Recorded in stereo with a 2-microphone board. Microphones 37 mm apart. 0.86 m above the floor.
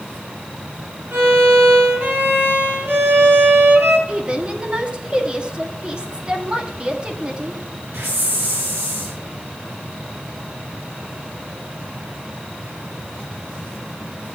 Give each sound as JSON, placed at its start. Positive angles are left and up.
{"t": 1.1, "sound": "a violin", "side_deg": -80, "distance_m": 3.5}
{"t": 4.1, "sound": "a woman speaking", "side_deg": -30, "distance_m": 1.7}
{"t": 7.9, "sound": "a hiss", "side_deg": -85, "distance_m": 6.0}